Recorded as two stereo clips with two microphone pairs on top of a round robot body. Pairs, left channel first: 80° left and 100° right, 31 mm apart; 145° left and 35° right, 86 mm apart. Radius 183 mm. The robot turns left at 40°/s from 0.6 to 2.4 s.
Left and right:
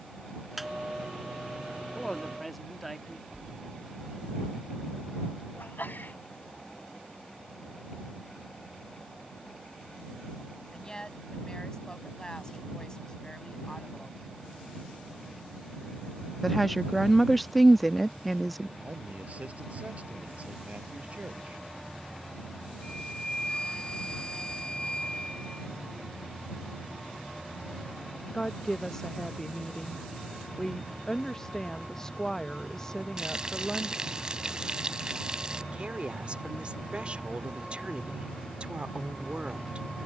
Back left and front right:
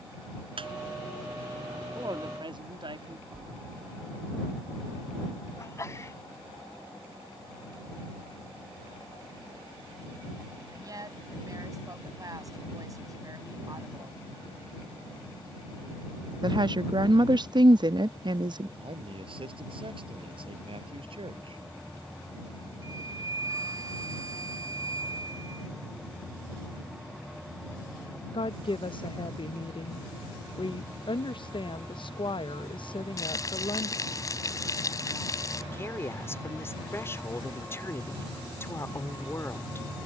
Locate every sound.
0.6 s a squeak: 15° right
1.9 s a woman speaking: 15° left; by 3.2 s 5° right
3.3 s a splash: 30° right
5.6 s a sneeze: 85° left
10.7 s a woman speaking: 15° left
16.4 s a woman speaking: 5° right
18.8 s a man speaking: 55° right
22.8 s a flute: 20° left
28.3 s a woman speaking: 150° left
33.2 s frying: 165° right
35.7 s a woman speaking: 155° right